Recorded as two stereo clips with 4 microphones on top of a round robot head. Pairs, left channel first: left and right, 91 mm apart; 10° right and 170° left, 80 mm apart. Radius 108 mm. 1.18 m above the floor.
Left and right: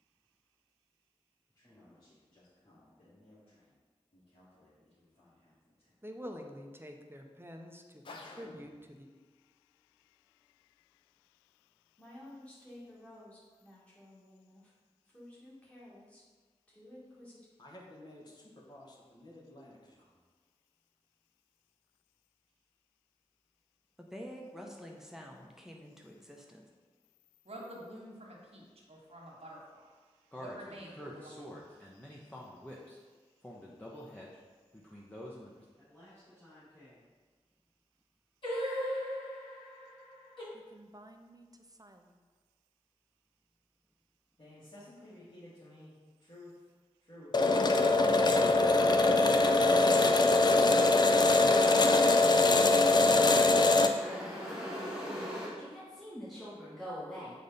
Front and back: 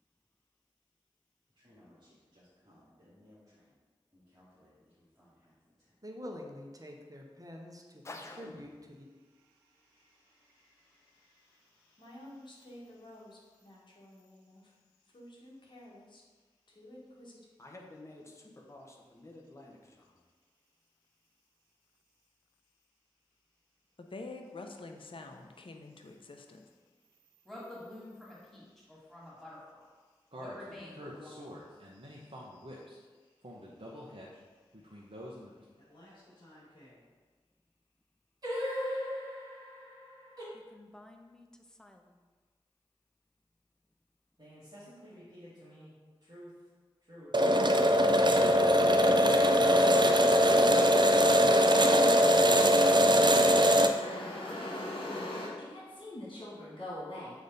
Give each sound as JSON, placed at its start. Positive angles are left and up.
{"t": 1.5, "sound": "a man speaking", "azimuth_deg": 150, "distance_m": 2.5}
{"t": 6.0, "sound": "a man speaking", "azimuth_deg": -155, "distance_m": 0.9}
{"t": 8.1, "sound": "a whoosh", "azimuth_deg": 45, "distance_m": 0.5}
{"t": 12.0, "sound": "a woman speaking", "azimuth_deg": 10, "distance_m": 1.9}
{"t": 17.6, "sound": "a man speaking", "azimuth_deg": 45, "distance_m": 1.3}
{"t": 24.0, "sound": "a woman speaking", "azimuth_deg": -5, "distance_m": 0.8}
{"t": 27.4, "sound": "a woman speaking", "azimuth_deg": -100, "distance_m": 1.5}
{"t": 30.3, "sound": "a man speaking", "azimuth_deg": 165, "distance_m": 0.9}
{"t": 35.8, "sound": "a man speaking", "azimuth_deg": 20, "distance_m": 2.5}
{"t": 38.4, "sound": "singing", "azimuth_deg": 125, "distance_m": 3.0}
{"t": 40.5, "sound": "a woman speaking", "azimuth_deg": -90, "distance_m": 0.6}
{"t": 44.4, "sound": "a man speaking", "azimuth_deg": 130, "distance_m": 2.0}
{"t": 47.3, "sound": "a drill", "azimuth_deg": 135, "distance_m": 0.6}
{"t": 54.0, "sound": "boiling", "azimuth_deg": -5, "distance_m": 1.9}
{"t": 55.6, "sound": "a woman speaking", "azimuth_deg": 10, "distance_m": 3.0}